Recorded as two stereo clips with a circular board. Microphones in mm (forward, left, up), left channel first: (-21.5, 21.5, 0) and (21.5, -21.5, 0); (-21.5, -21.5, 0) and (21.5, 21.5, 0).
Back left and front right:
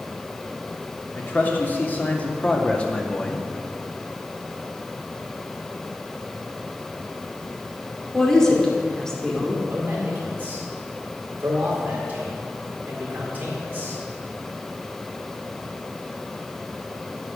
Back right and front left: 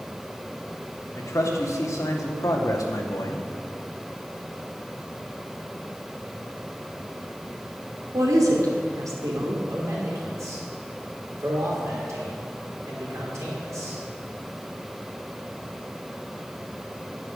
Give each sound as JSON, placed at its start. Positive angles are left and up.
{"t": 1.2, "sound": "a man speaking", "azimuth_deg": -170, "distance_m": 2.5}
{"t": 8.1, "sound": "a woman speaking", "azimuth_deg": 55, "distance_m": 2.5}
{"t": 9.7, "sound": "a man speaking", "azimuth_deg": 15, "distance_m": 4.0}